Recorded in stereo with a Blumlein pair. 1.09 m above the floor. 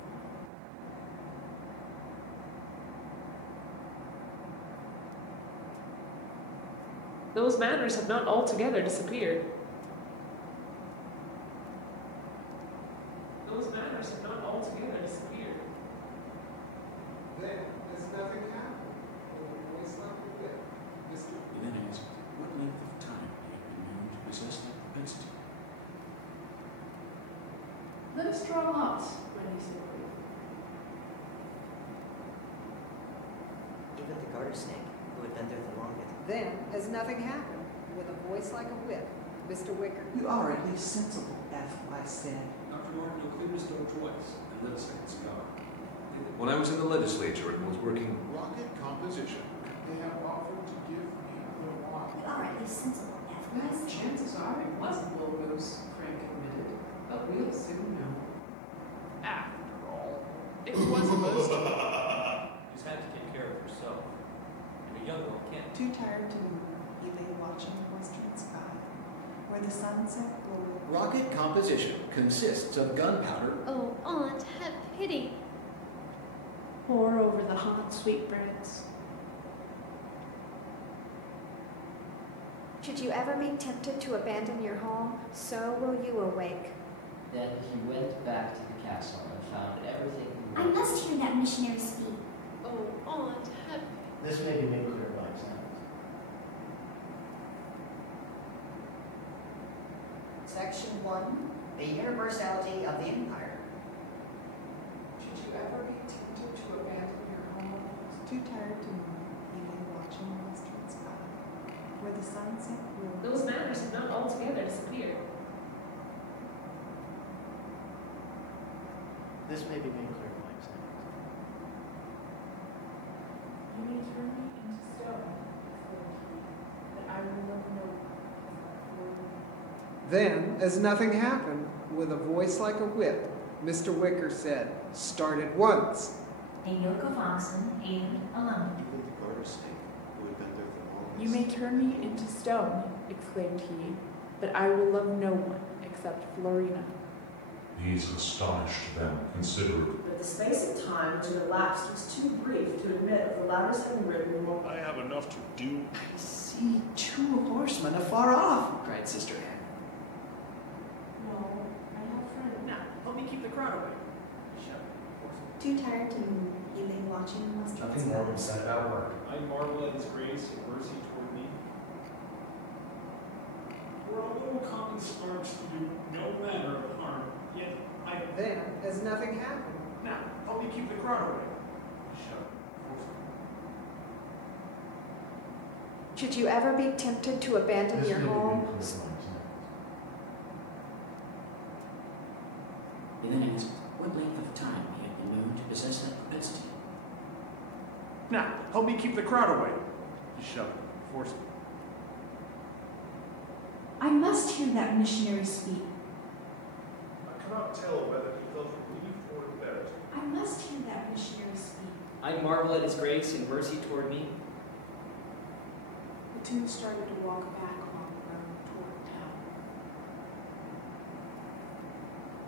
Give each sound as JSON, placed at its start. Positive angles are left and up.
{"t": 7.3, "sound": "a woman speaking", "azimuth_deg": 5, "distance_m": 0.7}
{"t": 13.4, "sound": "a woman speaking", "azimuth_deg": 65, "distance_m": 1.9}
{"t": 17.3, "sound": "a woman speaking", "azimuth_deg": -65, "distance_m": 1.4}
{"t": 21.5, "sound": "a man speaking", "azimuth_deg": 65, "distance_m": 0.7}
{"t": 28.1, "sound": "a woman speaking", "azimuth_deg": -70, "distance_m": 1.5}
{"t": 34.0, "sound": "a man speaking", "azimuth_deg": 15, "distance_m": 0.8}
{"t": 36.2, "sound": "a woman speaking", "azimuth_deg": 15, "distance_m": 0.6}
{"t": 40.1, "sound": "a woman speaking", "azimuth_deg": -40, "distance_m": 0.6}
{"t": 42.7, "sound": "a man speaking", "azimuth_deg": -65, "distance_m": 1.0}
{"t": 46.4, "sound": "a man speaking", "azimuth_deg": 40, "distance_m": 0.8}
{"t": 48.3, "sound": "a man speaking", "azimuth_deg": -35, "distance_m": 0.8}
{"t": 49.8, "sound": "a woman speaking", "azimuth_deg": -65, "distance_m": 1.3}
{"t": 52.1, "sound": "a woman speaking", "azimuth_deg": -65, "distance_m": 1.3}
{"t": 53.5, "sound": "a woman speaking", "azimuth_deg": 60, "distance_m": 1.7}
{"t": 59.2, "sound": "a woman speaking", "azimuth_deg": 10, "distance_m": 0.6}
{"t": 60.7, "sound": "laughter", "azimuth_deg": -50, "distance_m": 1.2}
{"t": 62.7, "sound": "a man speaking", "azimuth_deg": -45, "distance_m": 1.1}
{"t": 65.7, "sound": "a woman speaking", "azimuth_deg": 55, "distance_m": 0.7}
{"t": 70.9, "sound": "a man speaking", "azimuth_deg": -65, "distance_m": 0.5}
{"t": 73.7, "sound": "a woman speaking", "azimuth_deg": 5, "distance_m": 0.5}
{"t": 76.9, "sound": "a woman speaking", "azimuth_deg": 65, "distance_m": 0.5}
{"t": 82.8, "sound": "a woman speaking", "azimuth_deg": -10, "distance_m": 0.7}
{"t": 87.3, "sound": "a man speaking", "azimuth_deg": -50, "distance_m": 1.4}
{"t": 90.5, "sound": "a woman speaking", "azimuth_deg": 65, "distance_m": 0.9}
{"t": 92.6, "sound": "a woman speaking", "azimuth_deg": 25, "distance_m": 0.8}
{"t": 94.2, "sound": "a man speaking", "azimuth_deg": 70, "distance_m": 1.8}
{"t": 100.5, "sound": "a man speaking", "azimuth_deg": -55, "distance_m": 1.4}
{"t": 105.2, "sound": "a woman speaking", "azimuth_deg": 70, "distance_m": 1.9}
{"t": 108.3, "sound": "a woman speaking", "azimuth_deg": 20, "distance_m": 0.6}
{"t": 113.2, "sound": "a woman speaking", "azimuth_deg": 65, "distance_m": 1.1}
{"t": 119.5, "sound": "a man speaking", "azimuth_deg": 35, "distance_m": 0.7}
{"t": 123.7, "sound": "a woman speaking", "azimuth_deg": -55, "distance_m": 1.2}
{"t": 130.0, "sound": "a woman speaking", "azimuth_deg": -25, "distance_m": 0.5}
{"t": 136.6, "sound": "a woman speaking", "azimuth_deg": 55, "distance_m": 1.3}
{"t": 138.8, "sound": "a man speaking", "azimuth_deg": -55, "distance_m": 0.6}
{"t": 141.2, "sound": "a woman speaking", "azimuth_deg": 15, "distance_m": 0.7}
{"t": 147.8, "sound": "a man speaking", "azimuth_deg": -55, "distance_m": 1.5}
{"t": 150.0, "sound": "a woman speaking", "azimuth_deg": 70, "distance_m": 2.0}
{"t": 154.6, "sound": "a man speaking", "azimuth_deg": 5, "distance_m": 0.6}
{"t": 155.9, "sound": "a man speaking", "azimuth_deg": 50, "distance_m": 0.7}
{"t": 161.2, "sound": "a woman speaking", "azimuth_deg": 50, "distance_m": 1.3}
{"t": 162.7, "sound": "a man speaking", "azimuth_deg": -60, "distance_m": 0.7}
{"t": 165.6, "sound": "a woman speaking", "azimuth_deg": 50, "distance_m": 0.9}
{"t": 167.8, "sound": "a man speaking", "azimuth_deg": -60, "distance_m": 1.5}
{"t": 169.2, "sound": "a man speaking", "azimuth_deg": -60, "distance_m": 1.2}
{"t": 174.1, "sound": "a man speaking", "azimuth_deg": -70, "distance_m": 1.7}
{"t": 178.3, "sound": "a woman speaking", "azimuth_deg": -35, "distance_m": 1.0}
{"t": 180.0, "sound": "a man speaking", "azimuth_deg": 60, "distance_m": 1.5}
{"t": 186.2, "sound": "a woman speaking", "azimuth_deg": 30, "distance_m": 0.7}
{"t": 187.9, "sound": "a man speaking", "azimuth_deg": -55, "distance_m": 1.9}
{"t": 193.2, "sound": "a man speaking", "azimuth_deg": -70, "distance_m": 0.7}
{"t": 198.3, "sound": "a man speaking", "azimuth_deg": -40, "distance_m": 0.7}
{"t": 204.0, "sound": "a woman speaking", "azimuth_deg": -25, "distance_m": 0.6}
{"t": 207.3, "sound": "a man speaking", "azimuth_deg": -50, "distance_m": 1.2}
{"t": 210.1, "sound": "a woman speaking", "azimuth_deg": 70, "distance_m": 1.2}
{"t": 212.2, "sound": "a man speaking", "azimuth_deg": 50, "distance_m": 0.8}
{"t": 216.3, "sound": "a woman speaking", "azimuth_deg": 55, "distance_m": 0.8}